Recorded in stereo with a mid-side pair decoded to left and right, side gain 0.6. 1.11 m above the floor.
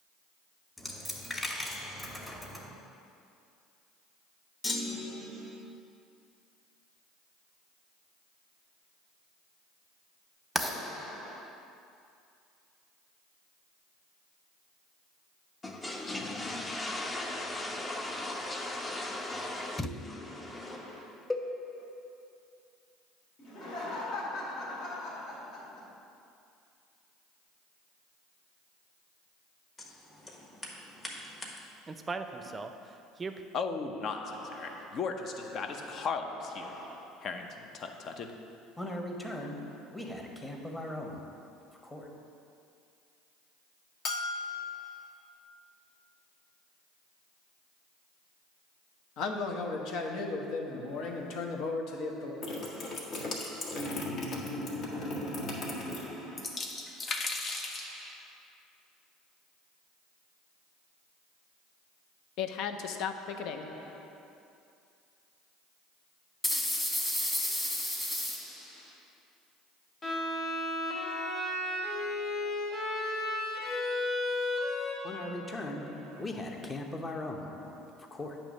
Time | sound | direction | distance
0.8 | a dropped coin | 10° left | 1.5 m
4.6 | a clunk | 30° left | 1.3 m
10.6 | writing | 15° left | 1.4 m
15.6 | a toilet flushing | 20° left | 0.7 m
19.8 | a thud | 20° left | 1.9 m
21.3 | a cowbell | 20° left | 1.2 m
23.4 | laughter | 60° left | 2.0 m
29.8 | scissors | 25° left | 1.4 m
31.9 | a man speaking | 25° right | 0.5 m
33.5 | a man speaking | 50° left | 0.7 m
38.8 | a man speaking | 15° left | 1.2 m
44.0 | a bell | 50° left | 1.3 m
49.2 | a man speaking | 65° left | 1.1 m
52.4 | dripping | 55° left | 1.5 m
56.4 | a splash | 35° left | 0.9 m
62.4 | a woman speaking | 65° left | 0.5 m
66.4 | a rattle | 10° left | 1.3 m
70.0 | a violin | 25° left | 1.7 m
75.0 | a man speaking | 25° left | 0.8 m